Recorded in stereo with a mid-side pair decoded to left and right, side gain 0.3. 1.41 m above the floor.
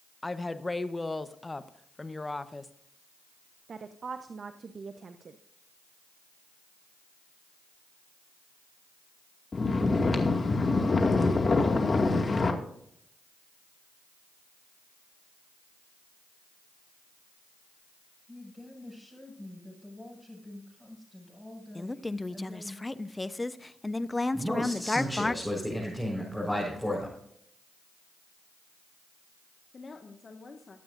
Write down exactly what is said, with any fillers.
I've had Ray Wills up from your office. That it ought not to be attempted. He again assured me that the watch had been constant all day. They looked into each other's frightened faces and then glanced Most around the dark bar. Was the entertainment provided for them. The mountains on one side.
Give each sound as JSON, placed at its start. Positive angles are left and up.
{"t": 0.2, "sound": "a woman speaking", "azimuth_deg": 25, "distance_m": 1.1}
{"t": 3.7, "sound": "a woman speaking", "azimuth_deg": -55, "distance_m": 0.9}
{"t": 9.5, "sound": "snoring", "azimuth_deg": 40, "distance_m": 2.0}
{"t": 18.3, "sound": "a woman speaking", "azimuth_deg": 0, "distance_m": 7.0}
{"t": 21.8, "sound": "a woman speaking", "azimuth_deg": 20, "distance_m": 0.9}
{"t": 24.3, "sound": "a man speaking", "azimuth_deg": 0, "distance_m": 5.0}
{"t": 29.7, "sound": "a woman speaking", "azimuth_deg": 45, "distance_m": 1.7}